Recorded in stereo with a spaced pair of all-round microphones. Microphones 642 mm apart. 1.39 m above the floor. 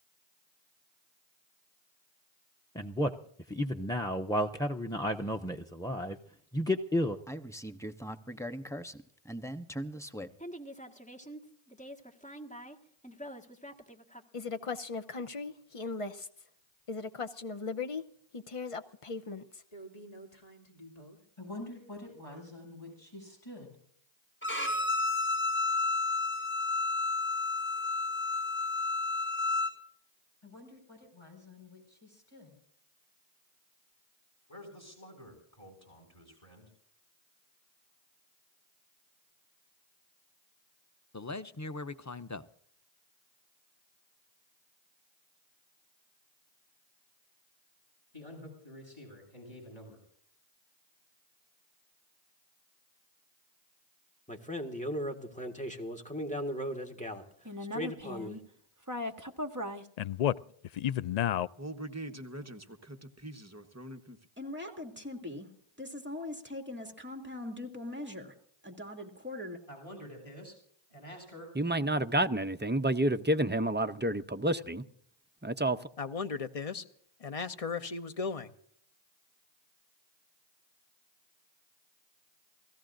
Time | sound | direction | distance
2.8 | a man speaking | 5° left (ahead or behind) | 0.5 m
7.3 | a man speaking | 5° left (ahead or behind) | 0.8 m
10.4 | a woman speaking | 10° left (ahead or behind) | 1.6 m
14.3 | a woman speaking | 55° left (ahead or behind) | 0.9 m
19.7 | a woman speaking | 80° left | 3 m
21.4 | a woman speaking | 60° left (ahead or behind) | 7.5 m
24.4 | a violin | 15° left (ahead or behind) | 4.5 m
30.4 | a woman speaking | 50° left (ahead or behind) | 5.5 m
34.5 | a man speaking | 70° left (ahead or behind) | 6 m
41.1 | a man speaking | 30° left (ahead or behind) | 0.6 m
48.1 | a man speaking | 85° left | 9.5 m
54.3 | a man speaking | 10° left (ahead or behind) | 1.7 m
57.5 | a woman speaking | 30° right (ahead or behind) | 1.4 m
60.0 | a man speaking | 85° left | 0.6 m
61.6 | a man speaking | 25° right (ahead or behind) | 1.1 m
64.4 | a woman speaking | 15° right (ahead or behind) | 2.5 m
69.7 | a man speaking | 65° left (ahead or behind) | 8 m
71.5 | a man speaking | 20° right (ahead or behind) | 0.5 m
76.0 | a man speaking | 60° left (ahead or behind) | 0.9 m